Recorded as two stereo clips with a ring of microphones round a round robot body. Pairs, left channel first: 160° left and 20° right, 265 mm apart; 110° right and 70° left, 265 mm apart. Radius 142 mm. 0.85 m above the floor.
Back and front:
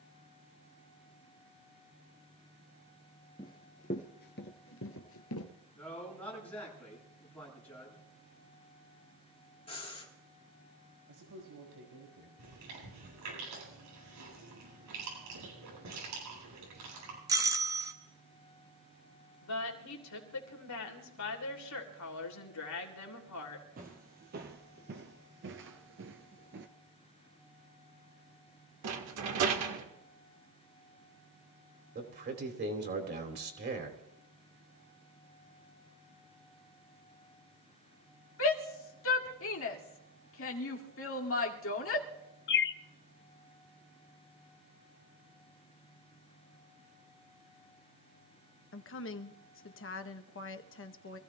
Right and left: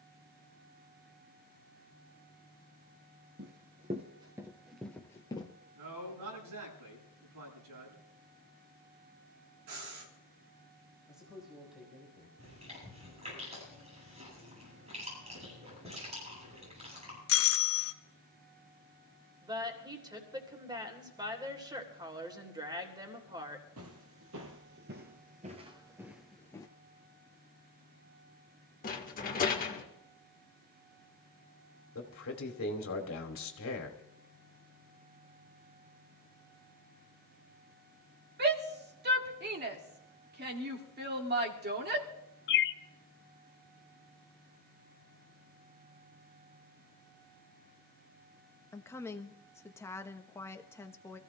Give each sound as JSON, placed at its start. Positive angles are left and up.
{"t": 3.4, "sound": "running footsteps", "azimuth_deg": 90, "distance_m": 1.0}
{"t": 5.8, "sound": "a man speaking", "azimuth_deg": 75, "distance_m": 8.0}
{"t": 9.7, "sound": "breathing", "azimuth_deg": 90, "distance_m": 2.5}
{"t": 11.1, "sound": "a man speaking", "azimuth_deg": -20, "distance_m": 5.5}
{"t": 12.4, "sound": "chewing", "azimuth_deg": 0, "distance_m": 9.0}
{"t": 17.3, "sound": "a doorbell", "azimuth_deg": -95, "distance_m": 1.2}
{"t": 19.4, "sound": "a woman speaking", "azimuth_deg": 140, "distance_m": 3.0}
{"t": 23.8, "sound": "footsteps", "azimuth_deg": 35, "distance_m": 1.6}
{"t": 28.8, "sound": "a rattle", "azimuth_deg": -55, "distance_m": 1.8}
{"t": 31.9, "sound": "a man speaking", "azimuth_deg": -75, "distance_m": 3.0}
{"t": 38.4, "sound": "a shout", "azimuth_deg": 120, "distance_m": 2.5}
{"t": 42.5, "sound": "a bird", "azimuth_deg": -155, "distance_m": 0.5}
{"t": 48.7, "sound": "a woman speaking", "azimuth_deg": 170, "distance_m": 1.0}